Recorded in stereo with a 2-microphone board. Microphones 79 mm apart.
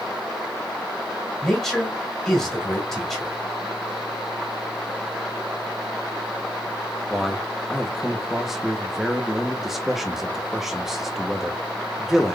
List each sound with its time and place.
1.4 s a man speaking: 5° left (ahead or behind), 2 m
7.1 s a man speaking: 5° right (ahead or behind), 0.8 m